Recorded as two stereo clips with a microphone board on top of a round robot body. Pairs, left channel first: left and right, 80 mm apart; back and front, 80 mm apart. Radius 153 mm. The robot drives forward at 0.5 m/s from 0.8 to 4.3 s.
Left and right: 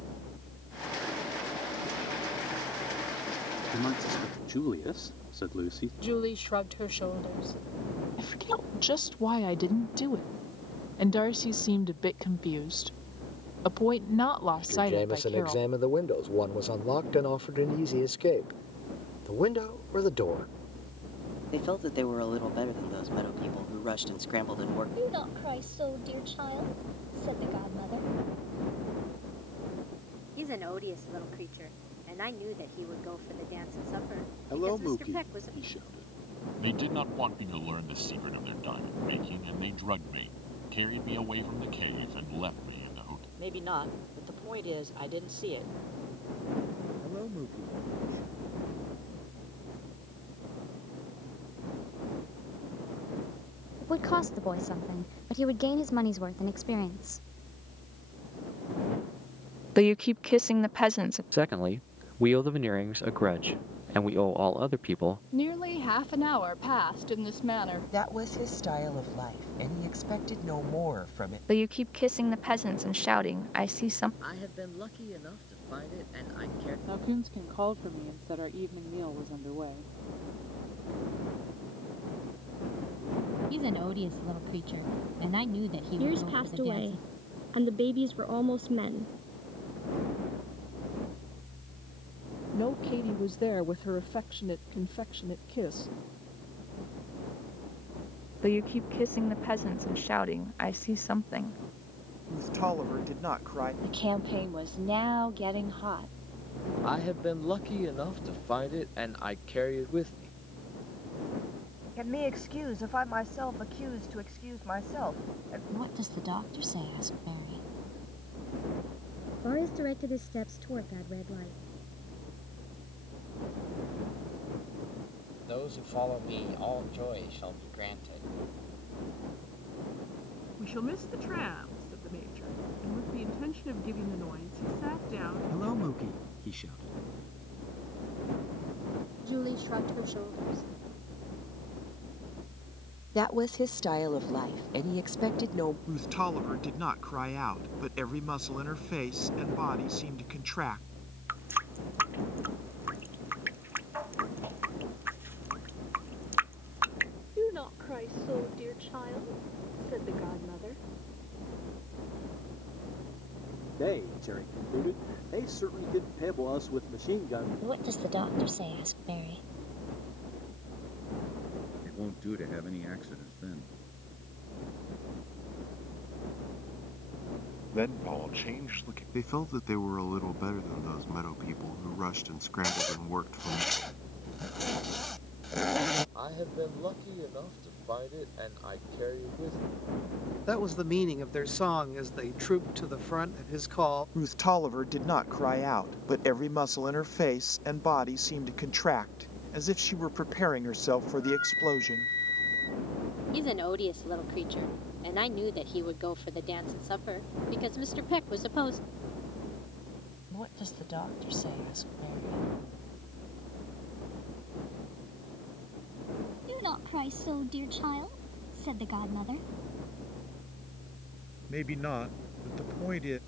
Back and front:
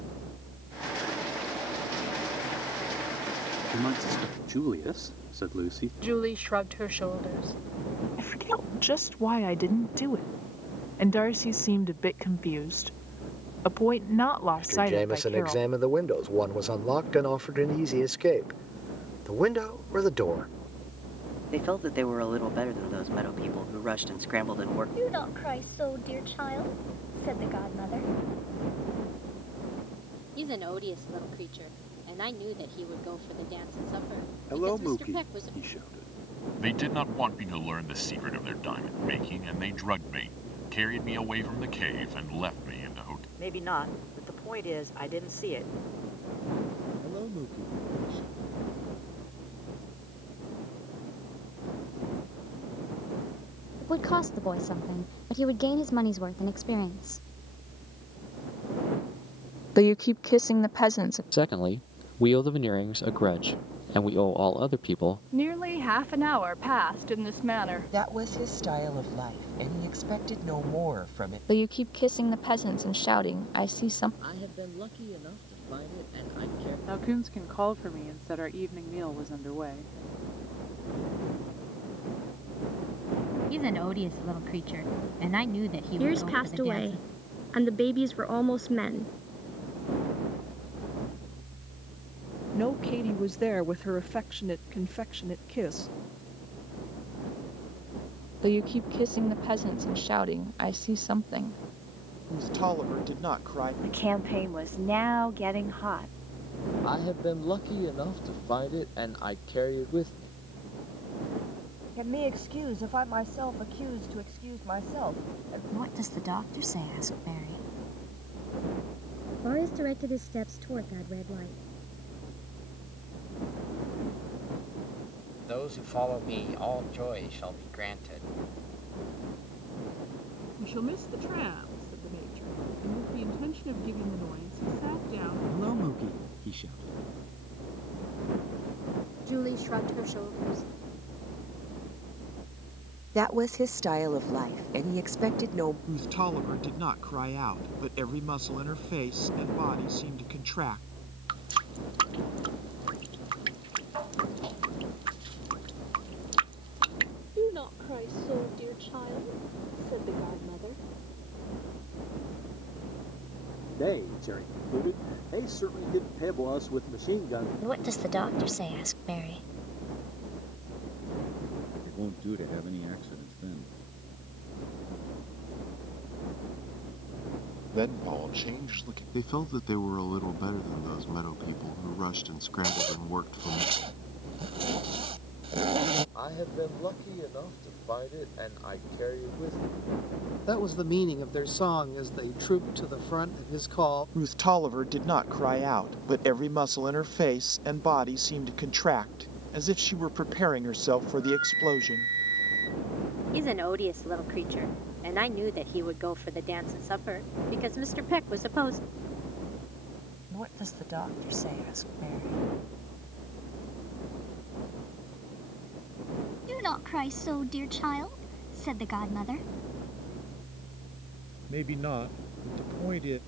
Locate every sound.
3.7 s a man speaking: 45° left; by 5.9 s 50° left
6.0 s a woman speaking: 75° left
8.2 s a woman speaking: 120° left
14.6 s a man speaking: 85° left
21.5 s a man speaking: 75° left
25.0 s a woman speaking: 110° right
30.4 s a woman speaking: 30° right
34.5 s a man speaking: 120° left
36.6 s a man speaking: 90° right
43.4 s a man speaking: 115° right
47.0 s a man speaking: 30° right
53.8 s a woman speaking: 140° left
59.8 s a woman speaking: 165° right
61.3 s a man speaking: 160° right
65.3 s a woman speaking: 70° left
67.9 s a woman speaking: 45° left
71.5 s a woman speaking: 165° right
74.2 s a man speaking: straight ahead
76.9 s a woman speaking: 80° right
83.5 s a woman speaking: 75° right
86.0 s a woman speaking: 90° right
92.5 s a woman speaking: 85° left
98.4 s a woman speaking: 25° left
102.3 s a man speaking: 30° right
103.8 s a woman speaking: 65° right
106.8 s a man speaking: 170° left
112.0 s a woman speaking: 10° left
115.7 s a woman speaking: 55° right
119.4 s a woman speaking: 45° left
125.5 s a man speaking: 100° left
130.6 s a woman speaking: 10° left
135.5 s a man speaking: 5° left
139.2 s a woman speaking: 50° right
143.2 s a woman speaking: 55° left
145.9 s a man speaking: 5° right
151.3 s a running tap: 25° right
157.4 s a woman speaking: 15° right
163.8 s a man speaking: 135° left
167.6 s a woman speaking: 90° right
171.8 s a man speaking: straight ahead
177.7 s a man speaking: 25° left
179.1 s a man speaking: 150° left
182.6 s a zipper: straight ahead
186.2 s a man speaking: 130° right
190.5 s a man speaking: 170° left
194.2 s a man speaking: 40° left
201.1 s a flute: 45° left
203.3 s a woman speaking: 65° left
210.3 s a woman speaking: 60° left
216.5 s a woman speaking: 95° right
221.5 s a man speaking: straight ahead